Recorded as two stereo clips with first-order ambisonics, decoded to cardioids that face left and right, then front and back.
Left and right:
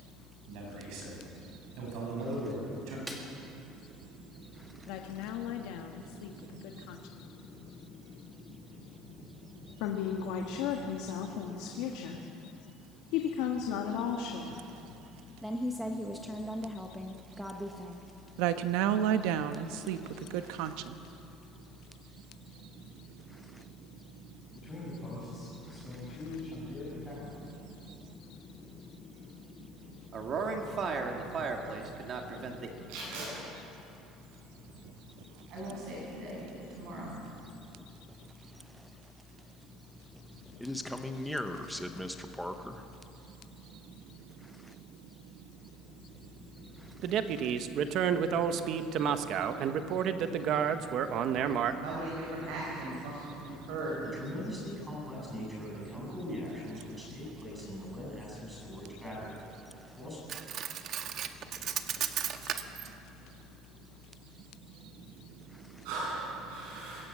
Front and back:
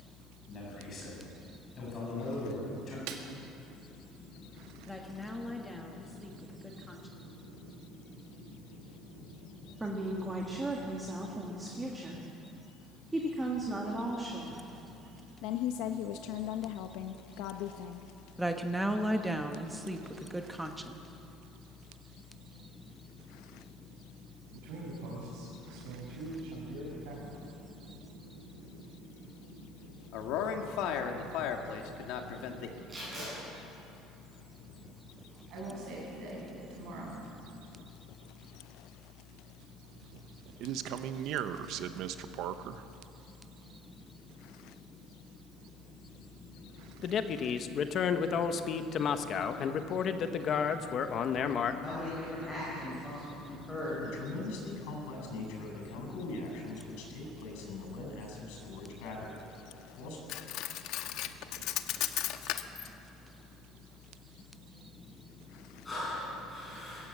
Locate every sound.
0.5 s a man speaking: 60° right, 7.5 m
3.1 s a snare drum: 175° right, 2 m
4.9 s a woman speaking: 85° left, 1.5 m
9.8 s a woman speaking: 100° left, 1.7 m
15.4 s a woman speaking: straight ahead, 1.0 m
18.4 s a woman speaking: 95° right, 1.1 m
24.5 s a man speaking: 170° left, 5 m
30.1 s a man speaking: 30° right, 2 m
32.9 s tape being pulled: 100° right, 9.5 m
35.5 s a woman speaking: 135° right, 9 m
40.6 s a man speaking: 175° left, 1.0 m
47.0 s a man speaking: 50° right, 1.1 m
51.8 s a man speaking: 80° right, 6 m
54.0 s a man speaking: 5° right, 9 m
60.3 s cutlery clinking: 35° right, 0.9 m
65.8 s breathing: 80° right, 9 m